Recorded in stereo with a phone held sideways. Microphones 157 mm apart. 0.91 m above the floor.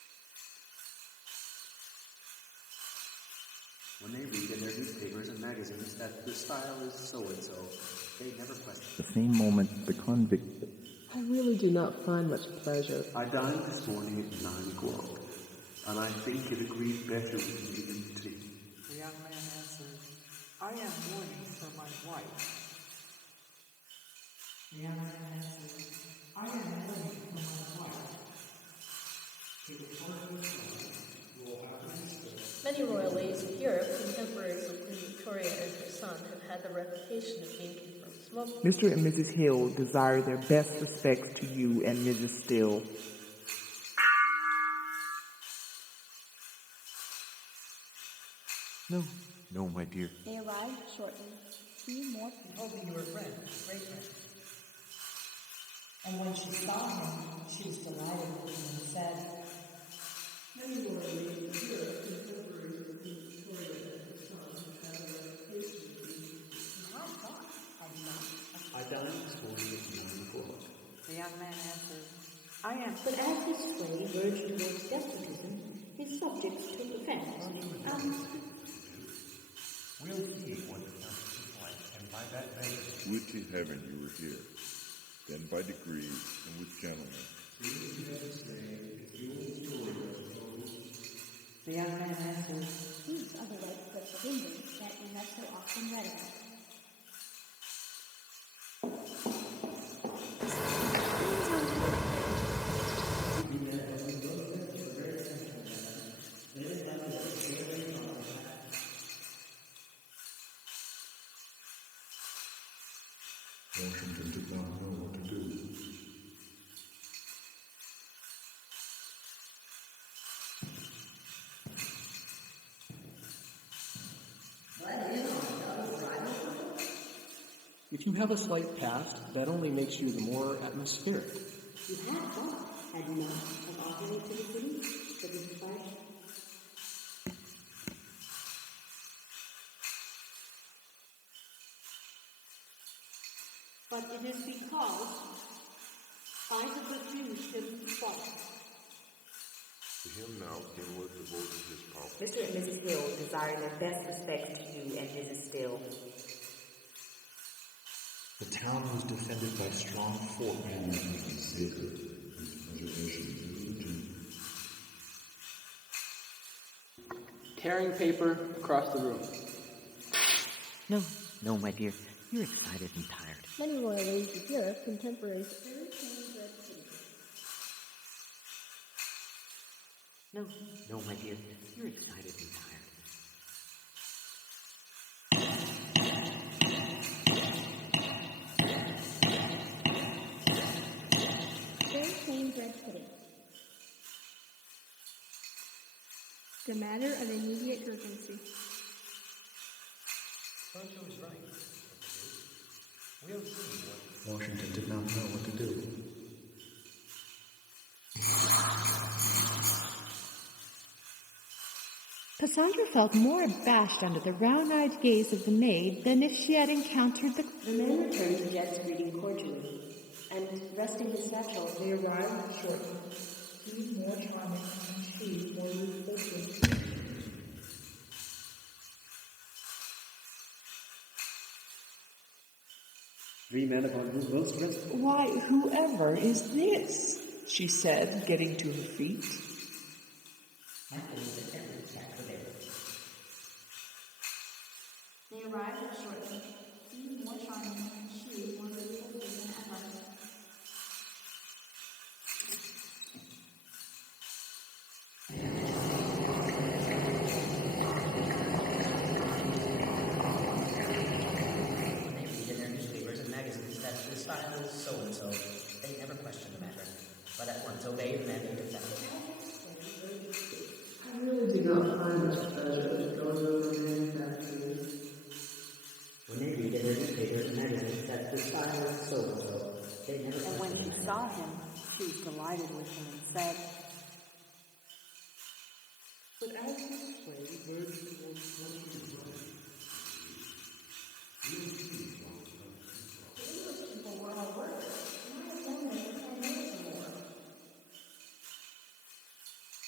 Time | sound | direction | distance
4.0 | a man speaking | 20° left (ahead or behind) | 2.5 m
9.0 | a man speaking | 10° right (ahead or behind) | 0.5 m
10.6 | a woman speaking | 30° left (ahead or behind) | 0.7 m
13.1 | a man speaking | 20° left (ahead or behind) | 2.5 m
18.9 | a woman speaking | 20° right (ahead or behind) | 2.5 m
24.7 | a woman speaking | 45° left (ahead or behind) | 8 m
29.6 | a man speaking | 55° left (ahead or behind) | 8.5 m
32.6 | a woman speaking | centre (ahead or behind) | 3.5 m
38.6 | a woman speaking | 15° left (ahead or behind) | 0.5 m
44.0 | a bell | 15° right (ahead or behind) | 0.5 m
48.9 | a man speaking | centre (ahead or behind) | 0.6 m
50.2 | a woman speaking | 35° right (ahead or behind) | 1.3 m
52.4 | a man speaking | 15° left (ahead or behind) | 4 m
56.0 | a woman speaking | 50° left (ahead or behind) | 5 m
60.5 | a woman speaking | 55° right (ahead or behind) | 6 m
66.8 | a woman speaking | 25° left (ahead or behind) | 4.5 m
68.7 | a man speaking | 65° left (ahead or behind) | 3 m
71.1 | a woman speaking | 10° left (ahead or behind) | 2.5 m
73.0 | a woman speaking | 60° right (ahead or behind) | 3 m
77.4 | a man speaking | 10° right (ahead or behind) | 4.5 m
83.0 | a man speaking | 70° right (ahead or behind) | 0.9 m
87.5 | a man speaking | 80° left | 9 m
91.7 | a woman speaking | 55° right (ahead or behind) | 2 m
93.1 | a woman speaking | 50° right (ahead or behind) | 1.7 m
98.8 | running footsteps | 35° right (ahead or behind) | 4.5 m
100.4 | a bird | centre (ahead or behind) | 1.2 m
103.5 | a man speaking | 45° left (ahead or behind) | 9.5 m
107.4 | scissors | 45° left (ahead or behind) | 8.5 m
113.8 | a man speaking | 75° right (ahead or behind) | 3.5 m
120.6 | footsteps | 70° left (ahead or behind) | 3 m
124.8 | a woman speaking | 85° right | 6.5 m
127.9 | a man speaking | 35° right (ahead or behind) | 1.3 m
131.9 | a woman speaking | 70° left (ahead or behind) | 2.5 m
137.3 | dripping | 20° right (ahead or behind) | 0.7 m
143.9 | a woman speaking | 55° right (ahead or behind) | 2.5 m
150.0 | a man speaking | 5° left (ahead or behind) | 1.9 m
152.2 | a woman speaking | 15° left (ahead or behind) | 3 m
158.4 | a man speaking | 75° right (ahead or behind) | 2.5 m
160.6 | a man speaking | 70° left (ahead or behind) | 5.5 m
167.0 | tearing paper | 5° right (ahead or behind) | 1.4 m
170.9 | a man speaking | 10° left (ahead or behind) | 0.6 m
173.6 | a woman speaking | 25° left (ahead or behind) | 0.6 m
175.6 | a woman speaking | 70° left (ahead or behind) | 2 m
180.3 | a man speaking | 10° left (ahead or behind) | 2 m
185.3 | hammering | 55° right (ahead or behind) | 4 m
191.9 | a woman speaking | 45° right (ahead or behind) | 1.2 m
196.7 | a woman speaking | 75° right (ahead or behind) | 1.0 m
200.7 | a man speaking | 5° left (ahead or behind) | 4 m
204.2 | a man speaking | centre (ahead or behind) | 3 m
208.2 | writing | 70° left (ahead or behind) | 5 m
212.4 | a woman speaking | 55° left (ahead or behind) | 0.6 m
217.6 | a woman speaking | 55° left (ahead or behind) | 2.5 m
221.8 | a woman speaking | 75° left (ahead or behind) | 3.5 m
226.6 | a thud | centre (ahead or behind) | 1.3 m
233.5 | a man speaking | 55° right (ahead or behind) | 2 m
234.9 | a woman speaking | 50° right (ahead or behind) | 1.2 m
240.9 | a man speaking | 55° left (ahead or behind) | 4.5 m
245.3 | a woman speaking | 5° left (ahead or behind) | 8.5 m
252.2 | keys jangling | 55° left (ahead or behind) | 1.7 m
255.3 | boiling | 80° left | 5 m
262.0 | a man speaking | 5° right (ahead or behind) | 6 m
268.9 | a woman speaking | 75° left (ahead or behind) | 4.5 m
270.5 | a woman speaking | 30° right (ahead or behind) | 9 m
276.3 | a man speaking | 50° right (ahead or behind) | 3 m
280.4 | a woman speaking | 10° right (ahead or behind) | 1.9 m
286.4 | a woman speaking | 80° left | 2.5 m
288.6 | a man speaking | 40° left (ahead or behind) | 9 m
293.4 | a woman speaking | 25° right (ahead or behind) | 6.5 m